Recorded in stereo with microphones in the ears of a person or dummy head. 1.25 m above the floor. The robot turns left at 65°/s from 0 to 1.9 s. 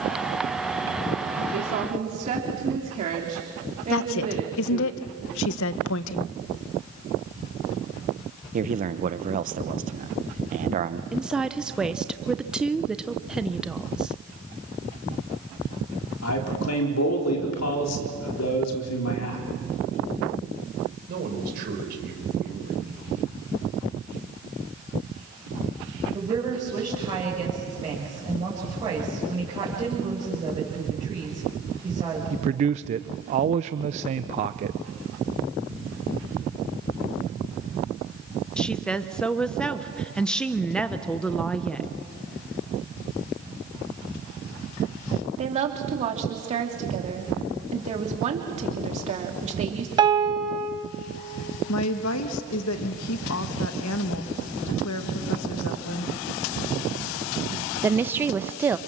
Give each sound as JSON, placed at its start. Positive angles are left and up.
{"t": 1.5, "sound": "a woman speaking", "side_deg": -65, "distance_m": 2.5}
{"t": 3.9, "sound": "a woman speaking", "side_deg": 70, "distance_m": 0.8}
{"t": 8.5, "sound": "a man speaking", "side_deg": -40, "distance_m": 1.1}
{"t": 11.1, "sound": "a woman speaking", "side_deg": -5, "distance_m": 0.7}
{"t": 16.2, "sound": "a man speaking", "side_deg": 85, "distance_m": 4.0}
{"t": 21.1, "sound": "a man speaking", "side_deg": -55, "distance_m": 5.0}
{"t": 26.1, "sound": "a woman speaking", "side_deg": -20, "distance_m": 5.5}
{"t": 32.3, "sound": "a man speaking", "side_deg": -40, "distance_m": 0.6}
{"t": 38.6, "sound": "a woman speaking", "side_deg": 5, "distance_m": 0.9}
{"t": 45.4, "sound": "a woman speaking", "side_deg": -35, "distance_m": 3.0}
{"t": 50.0, "sound": "a piano", "side_deg": -30, "distance_m": 1.9}
{"t": 51.7, "sound": "a woman speaking", "side_deg": 80, "distance_m": 1.1}
{"t": 57.8, "sound": "a woman speaking", "side_deg": -15, "distance_m": 0.8}